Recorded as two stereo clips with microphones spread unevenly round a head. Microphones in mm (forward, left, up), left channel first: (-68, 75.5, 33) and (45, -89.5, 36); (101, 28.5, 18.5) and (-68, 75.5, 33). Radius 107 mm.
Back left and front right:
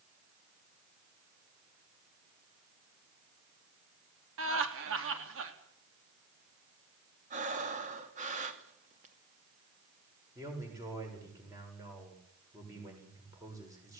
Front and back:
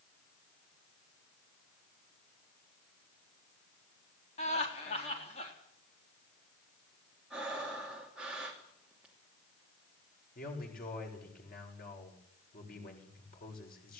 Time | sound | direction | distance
4.4 | laughter | 80° right | 4 m
7.3 | breathing | 110° right | 2.5 m
10.3 | a man speaking | 20° left | 7.5 m